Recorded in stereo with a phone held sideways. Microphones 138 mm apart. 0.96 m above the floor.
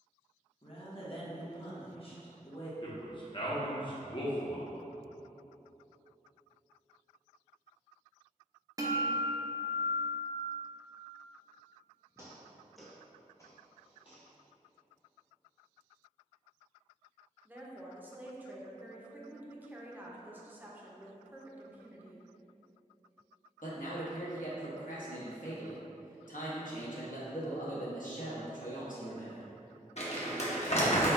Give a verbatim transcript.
Rather than be punished the way it was Albus Wolfman. Therefore, the slave trader very frequently carried out this deception with perfect impunity. But now it appeared he had procrastinated fatally. Time and change had left little other than the shadow of Troyon's remains.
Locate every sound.
0.6 s a woman speaking: 45° left (ahead or behind), 1.0 m
2.8 s a man speaking: 35° left (ahead or behind), 0.9 m
8.8 s a guitar: 25° right (ahead or behind), 0.5 m
12.2 s footsteps: 20° right (ahead or behind), 1.1 m; by 14.3 s 45° left (ahead or behind), 1.4 m
17.4 s a woman speaking: 15° right (ahead or behind), 0.6 m
23.6 s a man speaking: 70° left (ahead or behind), 1.1 m
30.0 s crumpling: 50° left (ahead or behind), 0.8 m